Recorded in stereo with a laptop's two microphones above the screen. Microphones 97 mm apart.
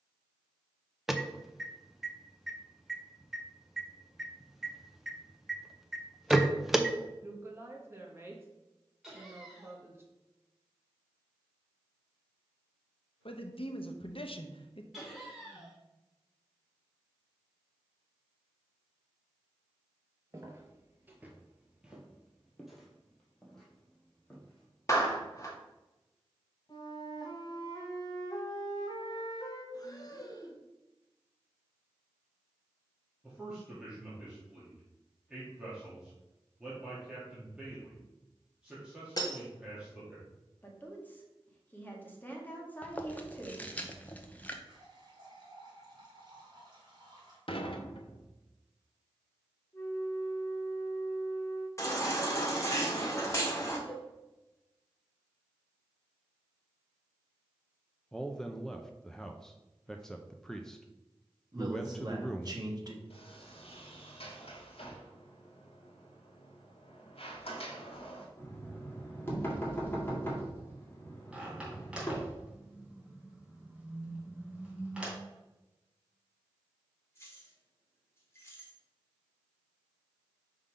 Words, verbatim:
Localize their weight and our purpose. By the demons of perdition, it The first division of his fleet, eight vessels, led by Captain Bailey, successfully passed the Bic. But Boots, he had to stand outside you too. All then left the house, except the priest, who Lilith's went to the room changed it.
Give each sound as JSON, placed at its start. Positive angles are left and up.
{"t": 1.1, "sound": "an alarm", "side_deg": -5, "distance_m": 0.6}
{"t": 7.2, "sound": "a woman speaking", "side_deg": -25, "distance_m": 1.6}
{"t": 9.0, "sound": "laughter", "side_deg": -5, "distance_m": 2.5}
{"t": 13.2, "sound": "a man speaking", "side_deg": 65, "distance_m": 0.7}
{"t": 14.9, "sound": "laughter", "side_deg": -5, "distance_m": 2.5}
{"t": 20.3, "sound": "footsteps", "side_deg": -30, "distance_m": 1.2}
{"t": 24.9, "sound": "a clap", "side_deg": 35, "distance_m": 1.5}
{"t": 26.7, "sound": "a flute", "side_deg": 45, "distance_m": 1.3}
{"t": 29.7, "sound": "breathing", "side_deg": 40, "distance_m": 0.9}
{"t": 33.2, "sound": "a man speaking", "side_deg": -10, "distance_m": 1.9}
{"t": 39.2, "sound": "breaking glass", "side_deg": 40, "distance_m": 1.5}
{"t": 40.6, "sound": "a woman speaking", "side_deg": 20, "distance_m": 1.8}
{"t": 42.8, "sound": "chewing", "side_deg": 15, "distance_m": 0.8}
{"t": 44.6, "sound": "a running tap", "side_deg": -50, "distance_m": 3.0}
{"t": 47.5, "sound": "dishes clattering", "side_deg": 65, "distance_m": 0.7}
{"t": 49.7, "sound": "a flute", "side_deg": 25, "distance_m": 1.5}
{"t": 51.8, "sound": "a baby crying", "side_deg": 30, "distance_m": 1.6}
{"t": 53.9, "sound": "a cowbell", "side_deg": 55, "distance_m": 1.2}
{"t": 58.1, "sound": "a man speaking", "side_deg": 5, "distance_m": 0.5}
{"t": 61.5, "sound": "a man speaking", "side_deg": -40, "distance_m": 1.4}
{"t": 63.1, "sound": "a sliding door", "side_deg": 75, "distance_m": 1.6}
{"t": 68.4, "sound": "knocking", "side_deg": 20, "distance_m": 2.0}
{"t": 71.3, "sound": "a squeak", "side_deg": -10, "distance_m": 3.0}
{"t": 77.2, "sound": "keys jangling", "side_deg": 25, "distance_m": 1.6}